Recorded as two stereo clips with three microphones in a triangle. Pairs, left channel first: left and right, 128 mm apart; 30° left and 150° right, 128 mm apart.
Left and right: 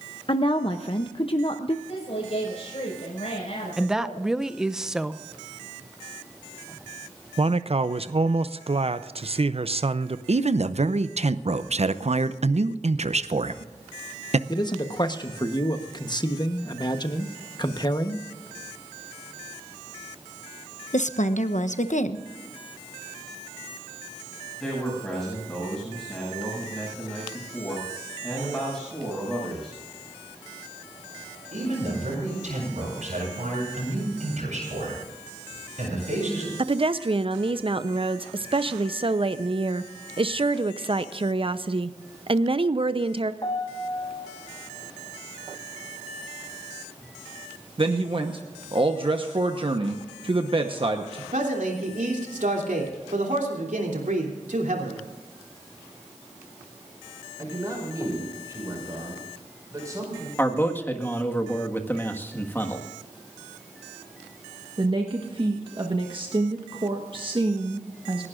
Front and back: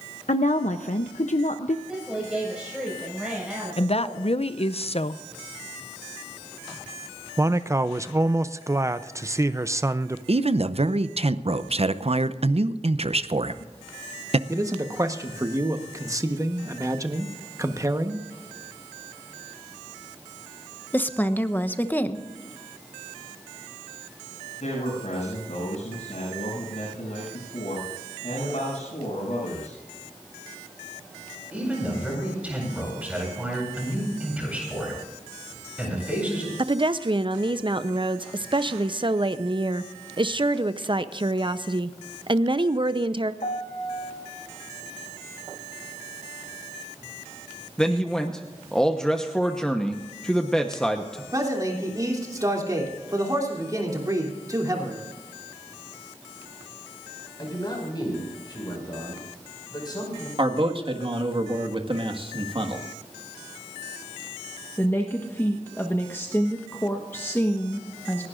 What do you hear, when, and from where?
0.3 s a woman speaking: 45° left, 0.7 m
1.9 s a woman speaking: 125° left, 5.5 m
3.8 s a woman speaking: 5° right, 0.5 m
7.4 s a man speaking: 90° right, 0.5 m
10.3 s a man speaking: 115° right, 0.6 m
14.5 s a man speaking: 145° left, 1.1 m
20.9 s a woman speaking: 105° left, 0.8 m
24.6 s a man speaking: 5° left, 7.5 m
31.5 s a man speaking: 70° right, 8 m
36.6 s a woman speaking: 115° right, 0.6 m
43.4 s a piano: 40° left, 2.5 m
47.8 s a man speaking: 55° right, 0.9 m
51.3 s a man speaking: 85° right, 3 m
57.4 s a man speaking: 25° right, 5.5 m
60.4 s a man speaking: 165° left, 1.7 m
64.8 s a woman speaking: 40° right, 1.3 m